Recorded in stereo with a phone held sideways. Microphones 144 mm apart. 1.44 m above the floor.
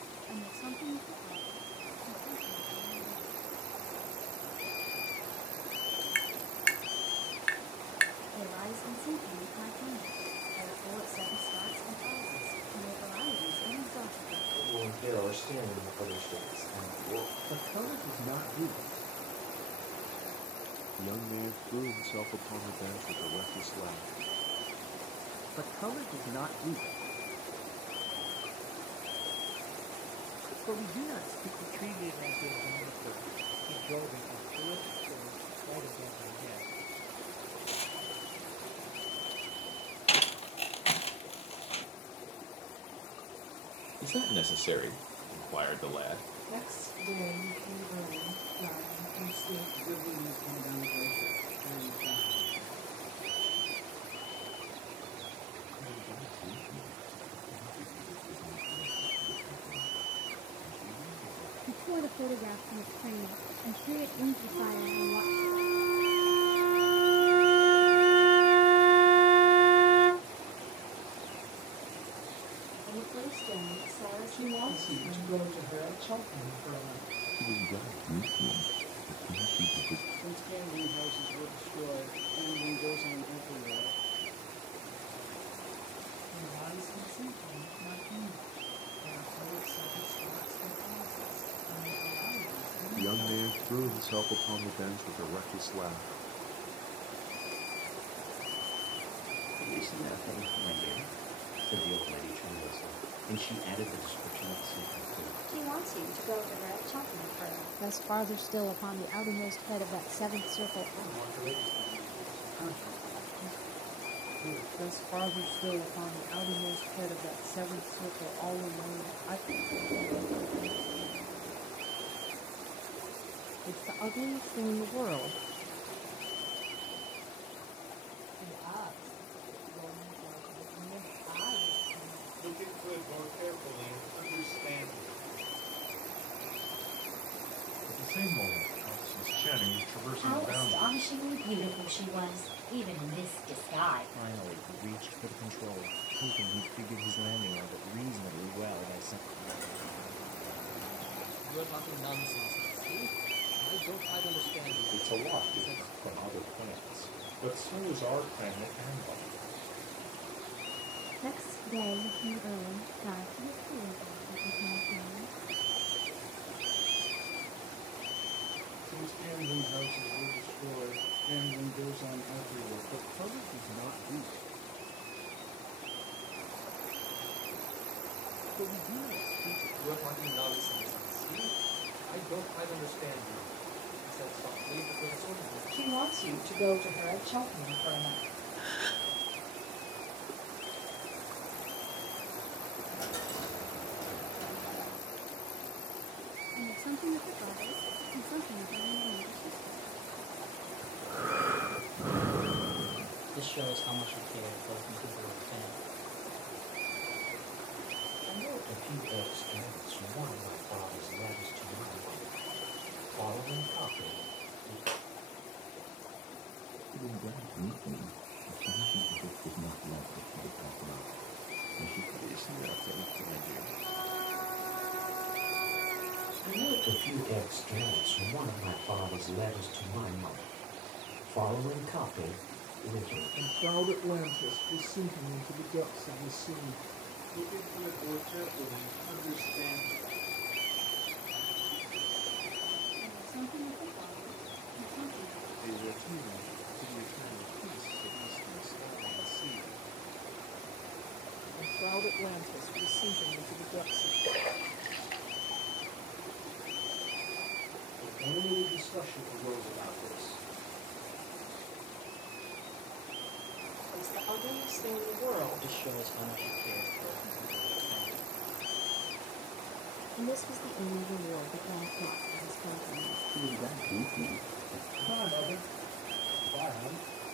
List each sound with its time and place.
0.3 s a woman speaking: 5° left (ahead or behind), 0.7 m; by 4.0 s 60° left (ahead or behind), 3 m
6.2 s tapping: 10° left (ahead or behind), 1.0 m
8.3 s a woman speaking: 20° right (ahead or behind), 2.5 m
14.6 s a man speaking: 45° right (ahead or behind), 3.5 m
17.5 s a man speaking: 60° right (ahead or behind), 1.5 m
21.0 s a man speaking: 45° left (ahead or behind), 0.5 m
25.6 s a man speaking: 20° left (ahead or behind), 0.8 m
31.6 s a man speaking: 80° right, 1.1 m
37.7 s dishes clattering: 45° left (ahead or behind), 0.7 m
44.0 s a man speaking: 40° left (ahead or behind), 1.8 m
46.5 s a woman speaking: 55° right (ahead or behind), 4.5 m
49.7 s a man speaking: 80° right, 2.5 m
55.8 s a man speaking: 55° right (ahead or behind), 3 m
61.7 s a woman speaking: 75° right (ahead or behind), 0.8 m
64.5 s a flute: 55° right (ahead or behind), 5 m
72.9 s a woman speaking: 25° right (ahead or behind), 3.5 m
74.3 s a woman speaking: 40° right (ahead or behind), 4.5 m
77.4 s a man speaking: 35° left (ahead or behind), 0.7 m
80.2 s a man speaking: 40° left (ahead or behind), 2.5 m
86.3 s a woman speaking: 55° right (ahead or behind), 6 m
93.0 s a man speaking: 30° right (ahead or behind), 1.0 m
99.6 s a man speaking: 75° left (ahead or behind), 2.5 m
105.5 s a woman speaking: centre (ahead or behind), 3 m
107.8 s a woman speaking: 25° left (ahead or behind), 0.6 m
111.0 s a man speaking: 45° right (ahead or behind), 4.5 m
114.8 s a woman speaking: 15° left (ahead or behind), 1.5 m
119.5 s knocking: 50° right (ahead or behind), 2.5 m
123.7 s a woman speaking: 15° left (ahead or behind), 0.6 m
128.4 s a woman speaking: 45° right (ahead or behind), 2 m
132.4 s a man speaking: 60° right (ahead or behind), 6 m
137.9 s a man speaking: 10° left (ahead or behind), 3 m
140.2 s a woman speaking: 65° right (ahead or behind), 6 m
144.2 s a man speaking: 65° right (ahead or behind), 1.1 m
149.3 s a dropped coin: 15° left (ahead or behind), 1.5 m
151.5 s a man speaking: 35° left (ahead or behind), 1.4 m
154.9 s a man speaking: 65° right (ahead or behind), 3 m
161.2 s a woman speaking: 5° left (ahead or behind), 1.2 m
163.4 s a woman speaking: 80° right, 1.6 m
168.9 s a man speaking: 70° right (ahead or behind), 4.5 m
172.9 s a man speaking: 60° right (ahead or behind), 0.9 m
179.8 s a man speaking: 20° right (ahead or behind), 4 m
185.7 s a woman speaking: 55° right (ahead or behind), 5.5 m
188.6 s a gasp: 5° left (ahead or behind), 1.0 m
192.8 s a dropped coin: 25° left (ahead or behind), 3 m
196.6 s a woman speaking: 80° right, 0.7 m
200.8 s breathing: 15° right (ahead or behind), 0.7 m
203.3 s a man speaking: 40° right (ahead or behind), 2.5 m
208.2 s a woman speaking: 55° right (ahead or behind), 6 m
214.9 s breaking glass: 60° right (ahead or behind), 3 m
216.9 s a man speaking: 65° left (ahead or behind), 2 m
222.1 s a man speaking: 80° right, 0.9 m
223.8 s a trumpet: 30° left (ahead or behind), 2.5 m
226.4 s a woman speaking: 60° right (ahead or behind), 4.5 m
233.3 s a woman speaking: 75° right (ahead or behind), 1.5 m
237.3 s a man speaking: 25° right (ahead or behind), 3 m
243.0 s a woman speaking: 45° right (ahead or behind), 3 m
245.6 s a man speaking: 80° left, 1.0 m
251.6 s a woman speaking: 55° left (ahead or behind), 0.6 m
254.2 s a splash: 75° left (ahead or behind), 3 m
258.0 s a man speaking: 70° right (ahead or behind), 3.5 m
263.9 s a woman speaking: 55° right (ahead or behind), 5.5 m
265.6 s a man speaking: 80° right, 2.5 m
270.2 s a woman speaking: 55° left (ahead or behind), 1.2 m
273.4 s a man speaking: 5° right (ahead or behind), 2.5 m
275.0 s a man speaking: 65° right (ahead or behind), 4 m